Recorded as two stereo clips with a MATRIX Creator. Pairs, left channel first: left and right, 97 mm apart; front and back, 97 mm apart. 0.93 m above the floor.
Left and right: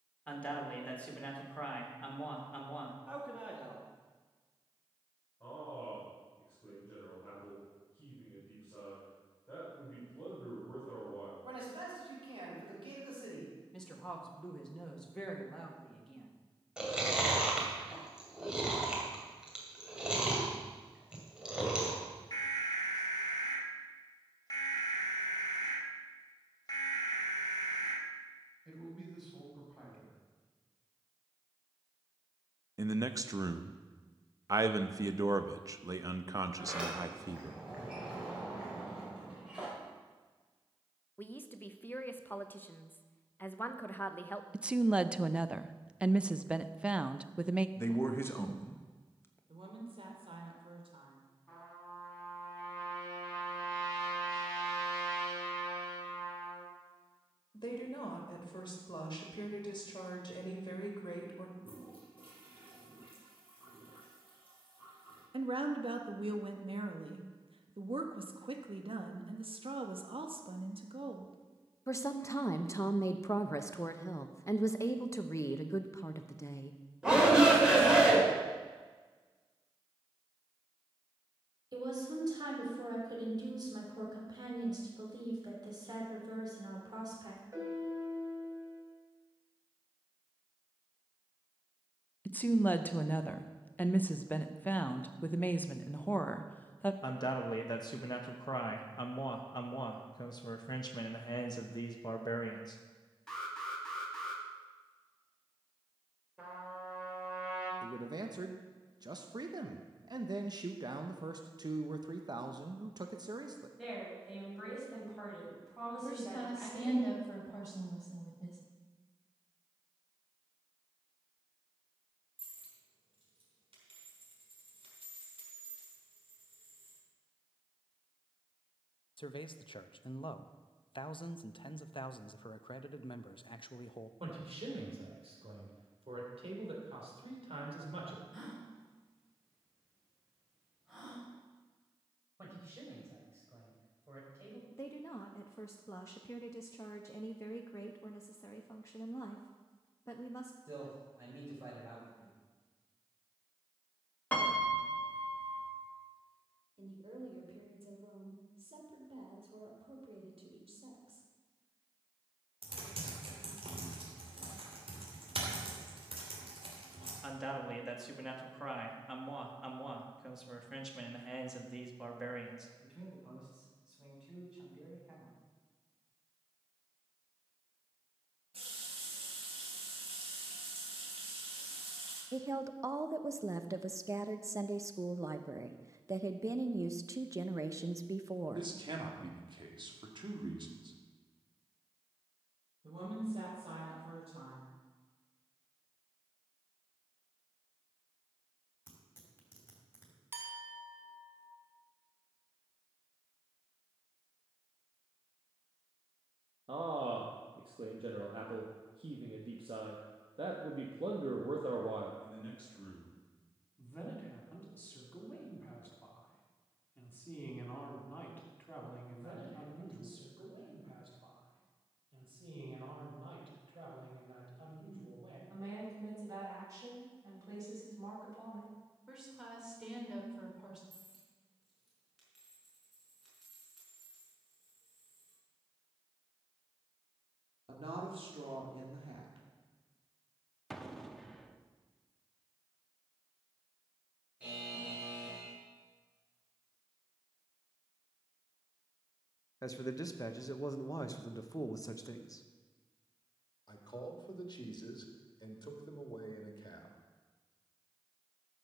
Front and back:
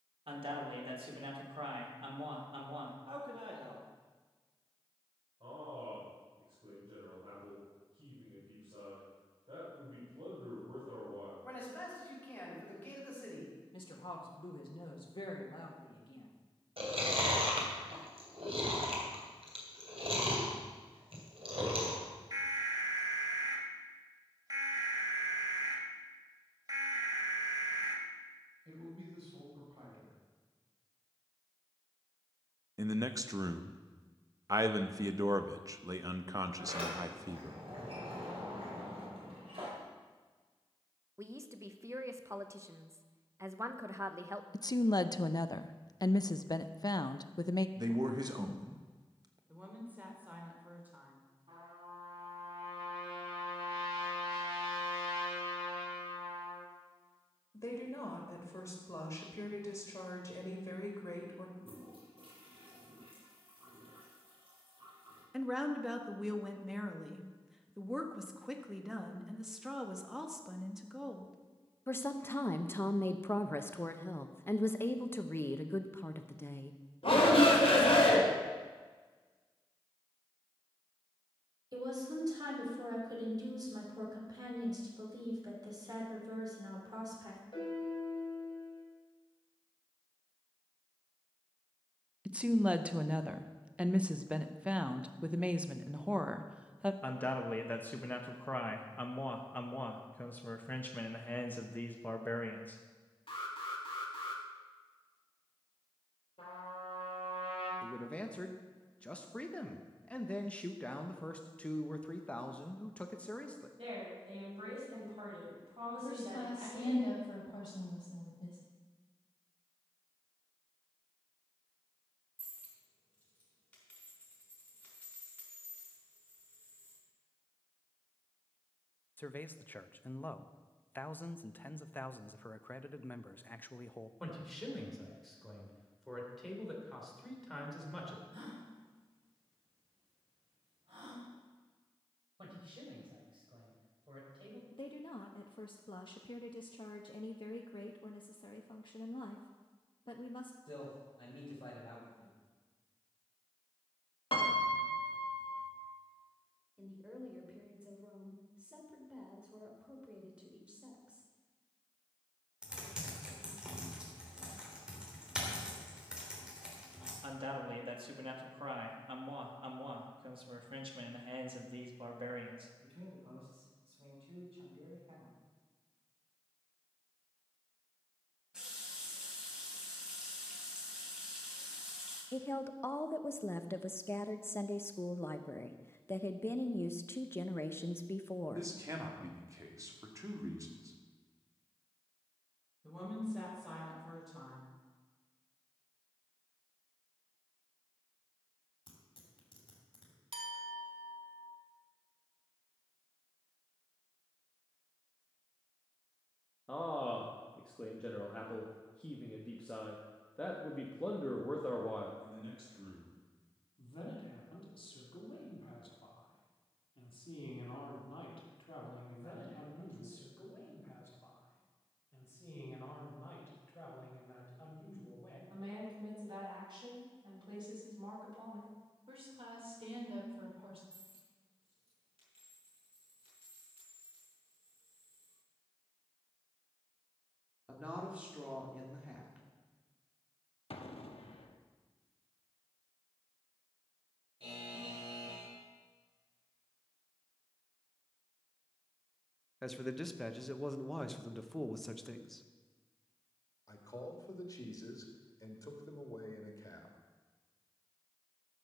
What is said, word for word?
Undoubtedly, that supernatural cry, I'm one, I'm one. How can I help? "Ah!" exclaimed General Apple, heaving a deep sigh. "That would be plunder worth our while." "Run as fast as you can to the gate of the city." Mister Hobbs blew his nose very loudly again. It will be the sole proprietor. In the next room, Ivan Fyodorovich lay unconscious in a high fever. We used to be furious politicians, as one could hardly help. It soon led to another, and Missus Bennet found, with a make... They were his own. The woman sat silent for a time. They do not, at first blush, appear to discharge any very great or... And round about the wheel went merrily. The work was quickly done, and the straw was all spun into gold. For some time, Tom made progress toward health, and was able to read a good part of the day. It was some time before I could induce my poor companions to believe that this sad reverse in our prospect. It soon led to another, and Missus Bennet found, with amazement and horror, that undoubtedly that supernatural cry, "À moi, à moi," comes from a Frenchman in the hands of these barbarians. He would have answered, "Just free them, and then shoot down the first two or three thousand who took it seriously." There, they embraced and parted, promising that... Stand up for a parson listening with this. Surveys the church, and lo, thousands and tens of thousands of her accredited members actually hold... Twenty shillings, I exclaimed, for a table that costs three times as much as... Twenty shillings, I exclaimed, for a table... They do not, at first blush, appear to discharge any very great or necessary function in life. But we must... Still, I mean to fight it out with him. In the earlier periods of Rome, separate baths were appropriated to each sex. Undoubtedly, that supernatural cry, "À moi, à moi," comes from a Frenchman in the hands of these barbarians. Between the posts swing two Chandiri camels. It held all that was left of a scattered Sunday school library that had been in use two generations before. This cannot be the case for two reasons. The woman sat silent for a time. "Ah!" exclaimed General Apple, heaving a deep sigh. "That would be plunder worth our while." In the next room. Then it happened Sir Gawain passed by, and seeing an armed knight traveling in that unusual... Sir Gawain passed by, and seeing an armed knight traveling in that unusual way... A man commits a bad action and places his mark upon it. First class, stand up for a parson. A knot of straw in the hat. As for the dispatches, it wasn't wise for them to fool with such things. I called for the cheeses and took them away in a cab.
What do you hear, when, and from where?
0.3 s a man speaking: 165° left, 3 m
3.1 s a man speaking: 165° right, 1.7 m
5.4 s a man speaking: 160° left, 6 m
11.4 s a man speaking: 70° right, 5 m
13.7 s a woman speaking: 10° left, 1.6 m
16.8 s chewing: 170° right, 2.5 m
22.3 s an alarm: 135° left, 3 m
28.6 s a man speaking: 175° right, 5 m
32.8 s a man speaking: 135° right, 0.7 m
36.6 s a sliding door: 170° right, 4.5 m
41.2 s a woman speaking: 145° left, 0.8 m
44.5 s a woman speaking: 15° right, 0.5 m
47.8 s a man speaking: 145° left, 1.1 m
49.5 s a woman speaking: 110° right, 2.5 m
51.5 s a trumpet: 170° left, 7 m
57.5 s a woman speaking: 50° left, 1.8 m
61.6 s a toilet flushing: 160° right, 5.5 m
65.3 s a woman speaking: 95° right, 1.3 m
71.9 s a woman speaking: 50° left, 0.8 m
77.0 s a shout: 10° right, 4 m
81.7 s a woman speaking: 135° right, 3.5 m
87.5 s a piano: 35° right, 4 m
92.2 s a woman speaking: 125° left, 0.7 m
97.0 s a man speaking: 65° left, 0.8 m
103.3 s an alarm: 5° left, 2 m
106.4 s a trumpet: 10° right, 4 m
107.8 s a man speaking: 70° right, 0.8 m
113.8 s a woman speaking: straight behind, 6.5 m
116.0 s a woman speaking: 30° left, 2 m
122.4 s a dropped coin: 75° right, 4.5 m
129.2 s a man speaking: 70° left, 0.6 m
134.2 s a man speaking: 90° right, 3 m
138.3 s a gasp: 175° right, 5.5 m
142.4 s a man speaking: 155° right, 5 m
144.7 s a woman speaking: 30° left, 0.8 m
150.7 s a man speaking: 30° right, 3.5 m
154.3 s a piano: 15° left, 1.9 m
156.8 s a woman speaking: 100° right, 3 m
162.6 s typing on a keyboard: 100° right, 3 m
167.2 s a man speaking: 175° right, 1.8 m
172.8 s a man speaking: 170° right, 6 m
178.5 s a running tap: 95° right, 4 m
182.3 s a woman speaking: 50° right, 0.7 m
188.6 s a man speaking: 125° right, 1.6 m
192.8 s a woman speaking: 90° right, 3.5 m
198.9 s tearing paper: 20° left, 2.5 m
200.3 s a clink: 155° right, 1.9 m
206.7 s a man speaking: 75° right, 1.2 m
212.2 s a man speaking: 165° left, 5 m
213.8 s a man speaking: 20° left, 3 m
219.1 s a man speaking: 65° right, 4 m
225.5 s a woman speaking: 150° right, 5 m
229.1 s a woman speaking: 175° right, 3.5 m
230.9 s a dropped coin: straight behind, 5 m
237.7 s a woman speaking: 105° right, 2 m
240.7 s an explosion: straight ahead, 0.9 m
244.4 s a buzzer: 165° right, 6.5 m
249.6 s a man speaking: 85° left, 0.8 m
253.7 s a man speaking: 50° left, 1.7 m